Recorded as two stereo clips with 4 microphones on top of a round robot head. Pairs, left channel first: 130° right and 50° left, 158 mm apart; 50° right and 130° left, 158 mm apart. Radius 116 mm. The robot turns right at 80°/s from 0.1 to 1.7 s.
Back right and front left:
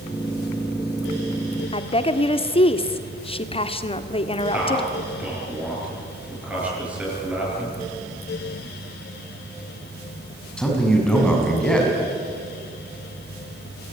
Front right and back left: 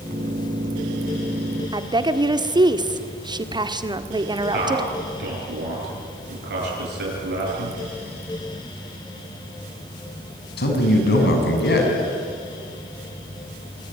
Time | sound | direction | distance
1.7 | a woman speaking | 175° right | 1.7 m
4.5 | a man speaking | 130° left | 9.5 m
10.6 | a man speaking | 45° right | 6 m